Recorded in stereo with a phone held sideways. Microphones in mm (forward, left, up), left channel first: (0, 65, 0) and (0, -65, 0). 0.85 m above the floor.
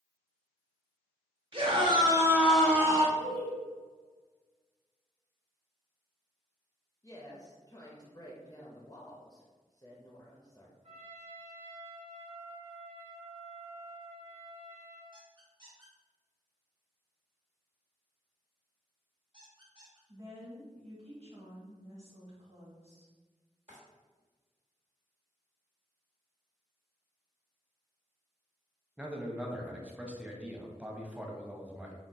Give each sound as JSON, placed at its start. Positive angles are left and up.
{"t": 1.5, "sound": "a scream", "side_deg": -45, "distance_m": 1.0}
{"t": 3.1, "sound": "laughter", "side_deg": 10, "distance_m": 1.5}
{"t": 7.0, "sound": "a woman speaking", "side_deg": 30, "distance_m": 0.5}
{"t": 10.8, "sound": "a trumpet", "side_deg": -45, "distance_m": 0.9}
{"t": 15.1, "sound": "a squeak", "side_deg": -35, "distance_m": 1.1}
{"t": 20.1, "sound": "a woman speaking", "side_deg": -50, "distance_m": 1.5}
{"t": 23.7, "sound": "a drawer", "side_deg": -60, "distance_m": 1.4}
{"t": 29.0, "sound": "a man speaking", "side_deg": -10, "distance_m": 0.6}